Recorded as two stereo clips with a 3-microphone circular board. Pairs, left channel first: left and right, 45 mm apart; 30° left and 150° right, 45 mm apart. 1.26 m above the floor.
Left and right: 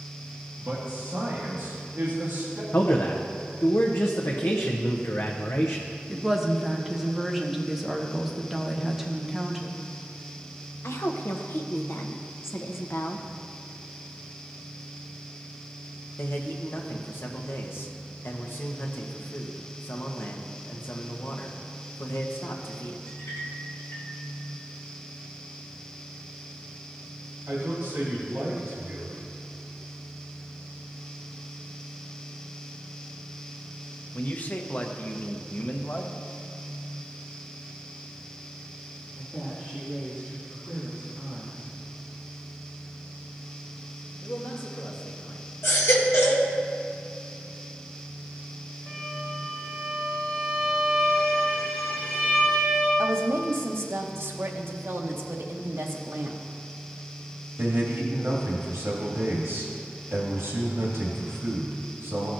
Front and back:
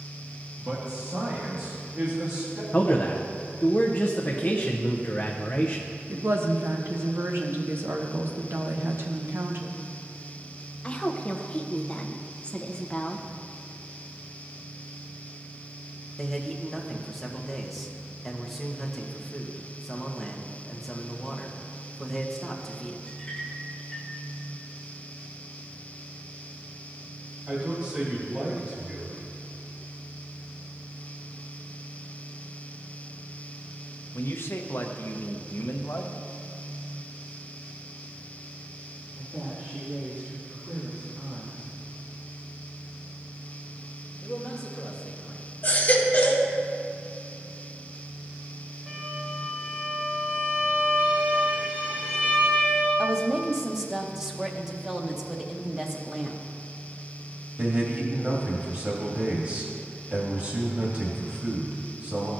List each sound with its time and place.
0.6 s a man speaking: 120° right, 1.5 m
2.7 s a man speaking: 95° left, 0.7 m
6.1 s a woman speaking: 175° right, 0.9 m
10.8 s a woman speaking: 90° left, 0.7 m
16.2 s a man speaking: 120° left, 1.0 m
23.1 s a clink: 100° left, 1.6 m
27.5 s a man speaking: 100° right, 2 m
34.1 s a man speaking: 40° left, 0.7 m
39.1 s a woman speaking: 165° left, 2 m
44.2 s a man speaking: 105° left, 1.2 m
45.6 s a baby crying: 80° left, 1.3 m
48.9 s a violin: 150° left, 3 m
53.0 s a woman speaking: 75° right, 0.7 m
57.6 s a man speaking: 100° right, 2 m